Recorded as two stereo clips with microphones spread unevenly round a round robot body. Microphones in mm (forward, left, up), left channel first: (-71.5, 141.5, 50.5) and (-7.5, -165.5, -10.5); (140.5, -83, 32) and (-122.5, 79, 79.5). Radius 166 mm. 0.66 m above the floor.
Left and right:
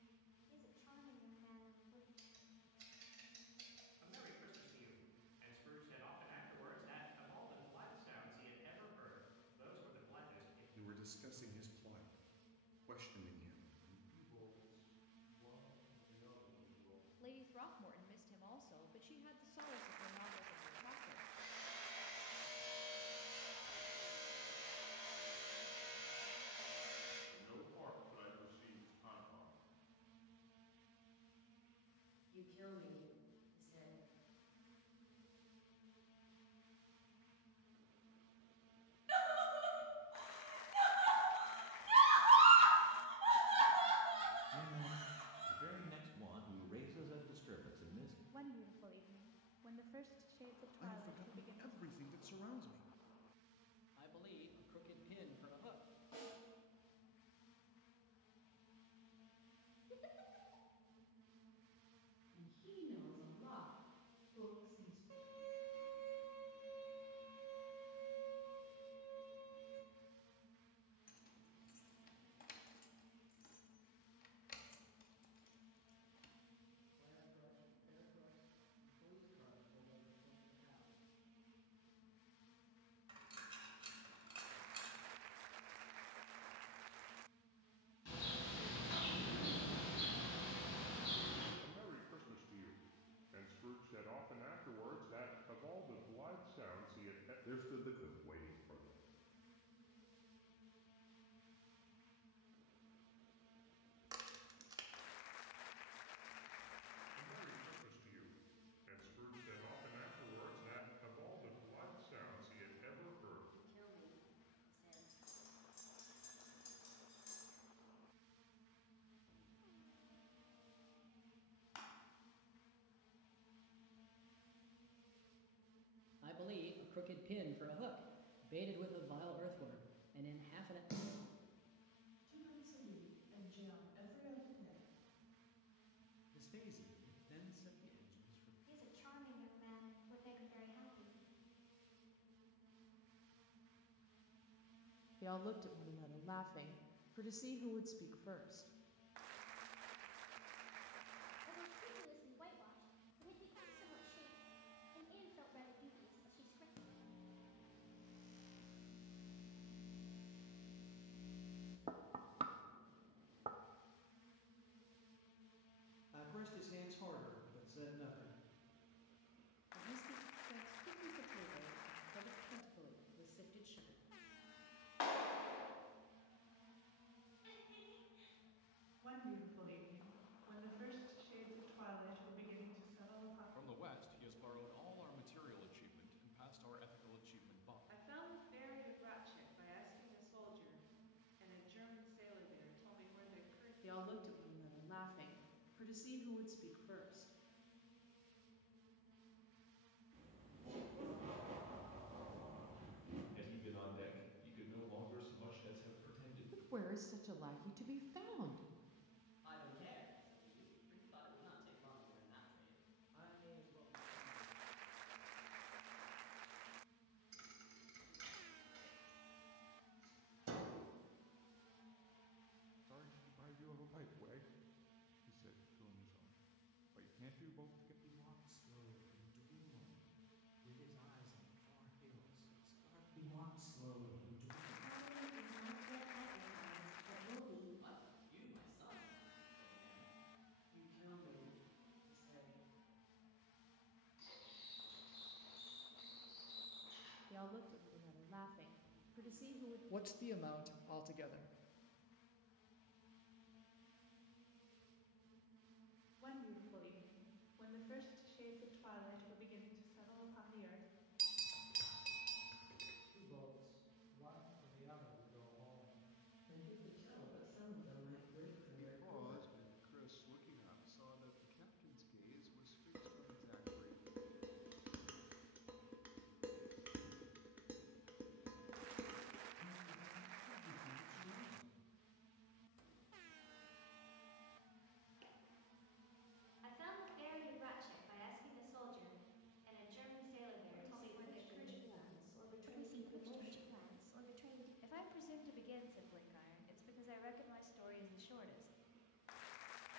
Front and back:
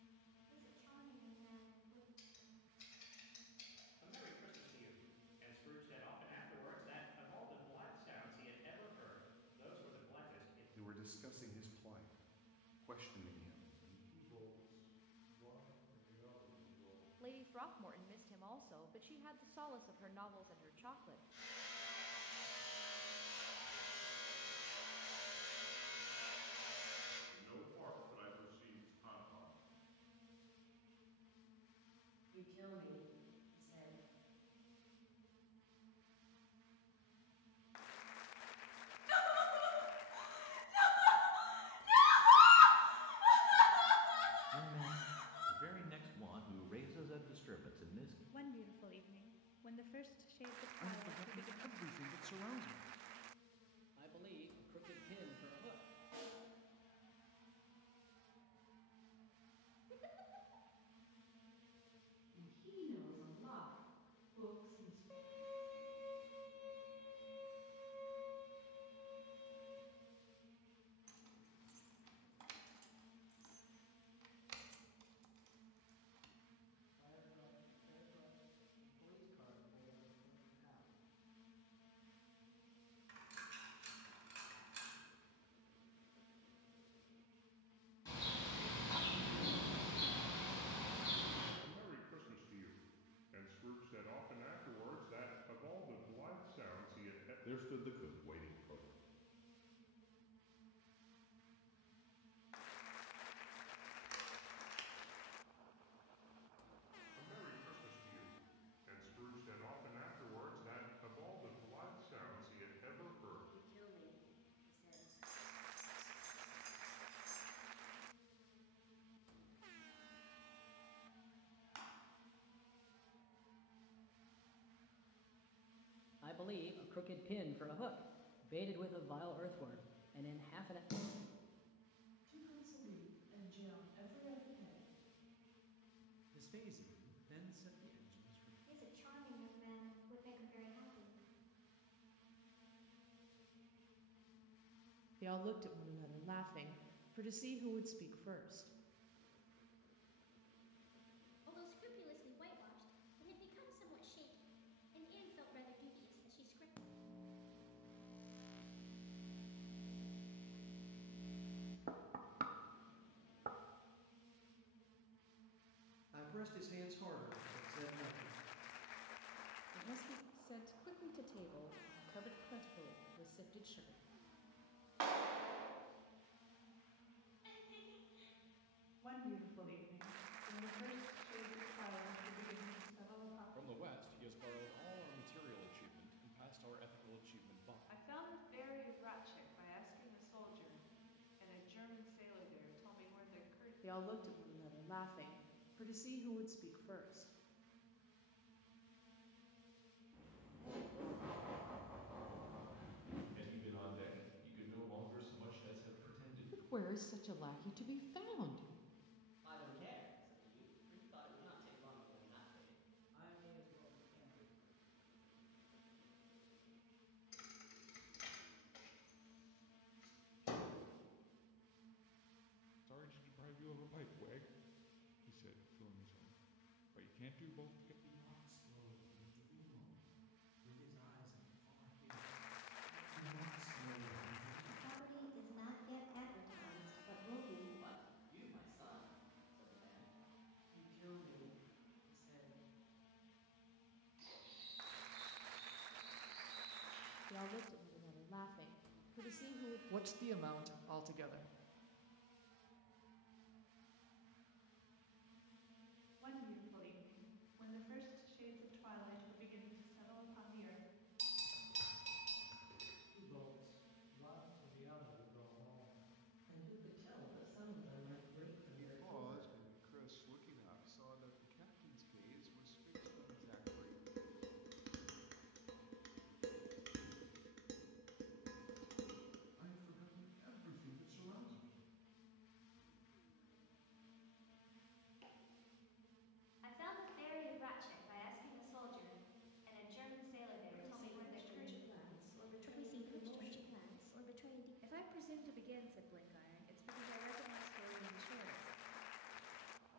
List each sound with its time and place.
0.5 s a woman speaking: 170° right, 2.5 m; by 2.1 s 175° right, 1.8 m
2.2 s scissors: 65° right, 2 m
4.0 s a man speaking: 90° right, 2.5 m
10.8 s a man speaking: 120° right, 1.1 m
14.1 s a man speaking: 65° left, 2.5 m
17.2 s a woman speaking: 50° left, 0.6 m
21.3 s hammering: 20° left, 3 m
27.3 s a man speaking: 110° left, 2.5 m
32.3 s a woman speaking: 140° left, 3.5 m
39.1 s a scream: 15° right, 1.0 m
44.5 s a man speaking: 110° right, 0.8 m
48.3 s a woman speaking: 25° right, 0.5 m
50.8 s a man speaking: 40° left, 0.5 m
54.0 s a man speaking: 85° left, 0.7 m
56.1 s a snare drum: 175° left, 4 m
59.9 s a giggle: 160° left, 1.1 m
62.3 s a woman speaking: 175° right, 4 m
65.1 s a violin: 120° right, 3 m
71.1 s keys jangling: 170° left, 0.8 m
77.0 s a man speaking: 25° right, 1.8 m
83.1 s a dropped coin: 155° right, 1.3 m
88.0 s a bird: 50° left, 3.5 m
91.6 s a man speaking: 145° right, 0.8 m
97.5 s a man speaking: 15° left, 0.8 m
104.0 s a crack: 150° right, 0.8 m
107.2 s a man speaking: 130° right, 1.8 m
113.5 s a woman speaking: 80° right, 1.4 m
114.9 s cutlery clinking: 140° left, 3 m
121.8 s crushing: 120° left, 1.9 m
126.2 s a man speaking: 100° right, 0.6 m
130.9 s a snare drum: 20° left, 3 m
132.3 s a woman speaking: 125° left, 4 m
136.3 s a man speaking: 140° left, 0.9 m
138.7 s a woman speaking: 80° left, 2 m
145.2 s a woman speaking: 170° right, 0.6 m
151.5 s a woman speaking: 10° left, 1.1 m
156.8 s a microwave: 35° left, 0.5 m
161.9 s knocking: 145° right, 0.5 m
166.1 s a man speaking: 170° left, 1.1 m
169.7 s a woman speaking: 30° left, 0.8 m
175.0 s a clap: 120° left, 1.3 m
177.4 s a giggle: 45° left, 3.5 m
179.0 s a woman speaking: 115° right, 2 m
183.6 s a man speaking: 85° left, 0.7 m
187.9 s a woman speaking: 30° right, 1.3 m
193.8 s a woman speaking: 45° left, 1.0 m
200.1 s laughter: 115° right, 0.9 m
203.3 s a man speaking: 170° left, 4 m
206.5 s a woman speaking: 50° right, 0.7 m
209.4 s a man speaking: 75° left, 2.5 m
213.1 s a woman speaking: 155° right, 2.5 m
217.3 s a thud: 25° right, 1.1 m
222.9 s a man speaking: 25° right, 0.5 m
228.0 s a man speaking: 160° right, 1.9 m
233.2 s a man speaking: 165° right, 4.5 m
234.7 s a woman speaking: 40° left, 1.9 m
237.8 s a man speaking: 125° right, 2 m
240.7 s a woman speaking: 105° left, 3 m
244.2 s cutlery clinking: 130° left, 3 m
247.3 s a woman speaking: 40° right, 0.6 m
249.9 s a man speaking: 165° left, 0.6 m
256.2 s a woman speaking: 175° right, 2 m
261.2 s a bell: 140° right, 1.4 m
263.1 s a man speaking: 5° left, 1.8 m
266.5 s a woman speaking: 155° left, 2.5 m
268.8 s a man speaking: 135° left, 0.8 m
272.9 s dishes clattering: 155° right, 0.8 m
279.6 s a man speaking: 160° left, 4.5 m
285.2 s chopping: 145° right, 1.8 m
286.6 s a woman speaking: 40° right, 1.9 m
290.7 s a woman speaking: 20° left, 1.7 m
292.7 s a woman speaking: 70° right, 0.8 m
294.8 s a woman speaking: 85° left, 0.9 m